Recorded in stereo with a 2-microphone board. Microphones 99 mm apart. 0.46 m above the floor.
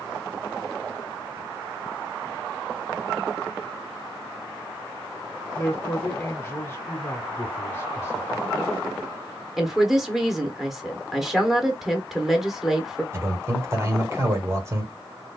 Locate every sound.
5.5 s a man speaking: 25° left (ahead or behind), 1.2 m
9.6 s a woman speaking: centre (ahead or behind), 1.2 m
13.1 s a man speaking: 30° right (ahead or behind), 1.7 m